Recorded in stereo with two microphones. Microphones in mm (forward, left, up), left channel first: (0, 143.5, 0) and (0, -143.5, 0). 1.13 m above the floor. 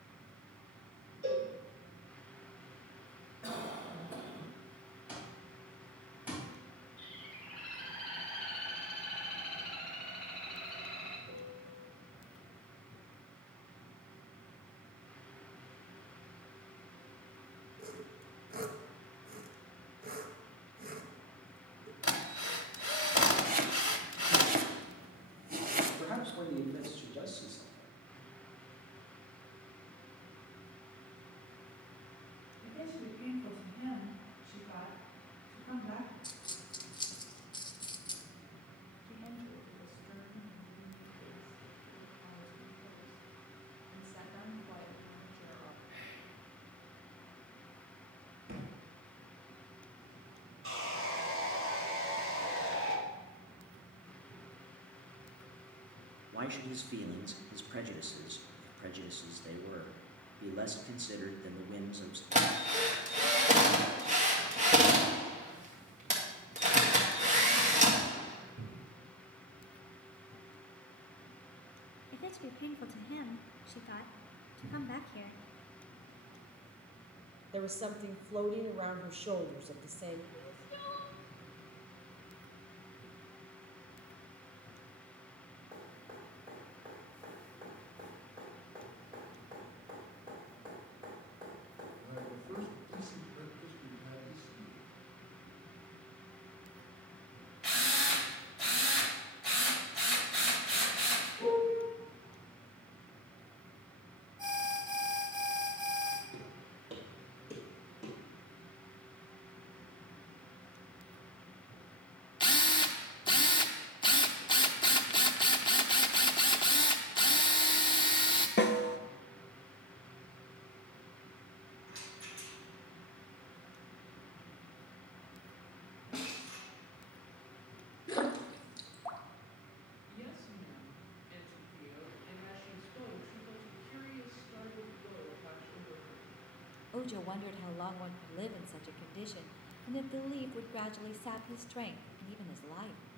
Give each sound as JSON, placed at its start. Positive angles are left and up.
{"t": 1.2, "sound": "a cowbell", "side_deg": -35, "distance_m": 2.0}
{"t": 3.4, "sound": "a cough", "side_deg": -10, "distance_m": 4.0}
{"t": 5.1, "sound": "an alarm clock", "side_deg": -5, "distance_m": 3.0}
{"t": 7.0, "sound": "a bird", "side_deg": 5, "distance_m": 2.5}
{"t": 11.3, "sound": "a piano", "side_deg": -45, "distance_m": 1.0}
{"t": 17.8, "sound": "sawing", "side_deg": -30, "distance_m": 0.8}
{"t": 22.0, "sound": "a drill", "side_deg": 55, "distance_m": 1.0}
{"t": 23.4, "sound": "chopping", "side_deg": -30, "distance_m": 0.7}
{"t": 25.9, "sound": "a man speaking", "side_deg": 5, "distance_m": 3.0}
{"t": 32.6, "sound": "a woman speaking", "side_deg": 25, "distance_m": 4.0}
{"t": 36.2, "sound": "a dropped coin", "side_deg": 15, "distance_m": 0.6}
{"t": 39.0, "sound": "a woman speaking", "side_deg": -5, "distance_m": 2.5}
{"t": 45.9, "sound": "whispering", "side_deg": -35, "distance_m": 2.0}
{"t": 48.5, "sound": "a thud", "side_deg": -30, "distance_m": 3.5}
{"t": 50.6, "sound": "sawing", "side_deg": -50, "distance_m": 1.9}
{"t": 56.3, "sound": "a man speaking", "side_deg": -40, "distance_m": 1.0}
{"t": 62.3, "sound": "a drill", "side_deg": -25, "distance_m": 1.8}
{"t": 68.6, "sound": "a cupboard door", "side_deg": -60, "distance_m": 1.2}
{"t": 72.1, "sound": "a woman speaking", "side_deg": 35, "distance_m": 0.6}
{"t": 74.6, "sound": "a cupboard door", "side_deg": -80, "distance_m": 2.5}
{"t": 77.5, "sound": "a woman speaking", "side_deg": -20, "distance_m": 0.7}
{"t": 80.3, "sound": "crying", "side_deg": 25, "distance_m": 0.5}
{"t": 85.7, "sound": "dripping", "side_deg": -15, "distance_m": 4.5}
{"t": 92.0, "sound": "a man speaking", "side_deg": -25, "distance_m": 2.5}
{"t": 97.6, "sound": "a drill", "side_deg": 0, "distance_m": 4.5}
{"t": 101.4, "sound": "a piano", "side_deg": 25, "distance_m": 4.5}
{"t": 104.4, "sound": "an alarm", "side_deg": -15, "distance_m": 1.4}
{"t": 106.3, "sound": "footsteps", "side_deg": -40, "distance_m": 2.0}
{"t": 112.4, "sound": "a drill", "side_deg": 15, "distance_m": 0.7}
{"t": 118.6, "sound": "a snare drum", "side_deg": 40, "distance_m": 0.5}
{"t": 121.9, "sound": "a rattle", "side_deg": -45, "distance_m": 2.0}
{"t": 126.1, "sound": "a snare drum", "side_deg": 0, "distance_m": 1.8}
{"t": 128.1, "sound": "a splash", "side_deg": 15, "distance_m": 0.9}
{"t": 130.1, "sound": "a woman speaking", "side_deg": 25, "distance_m": 4.5}
{"t": 136.9, "sound": "a woman speaking", "side_deg": 20, "distance_m": 0.5}